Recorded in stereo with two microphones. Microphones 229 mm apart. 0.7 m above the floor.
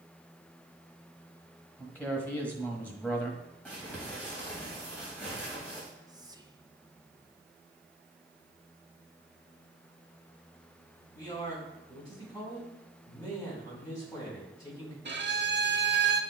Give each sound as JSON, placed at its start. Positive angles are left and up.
{"t": 1.8, "sound": "a man speaking", "side_deg": 5, "distance_m": 1.0}
{"t": 3.6, "sound": "crumpling", "side_deg": 10, "distance_m": 3.5}
{"t": 6.1, "sound": "whispering", "side_deg": -15, "distance_m": 0.5}
{"t": 11.1, "sound": "a man speaking", "side_deg": 15, "distance_m": 3.5}
{"t": 15.1, "sound": "a violin", "side_deg": -50, "distance_m": 0.7}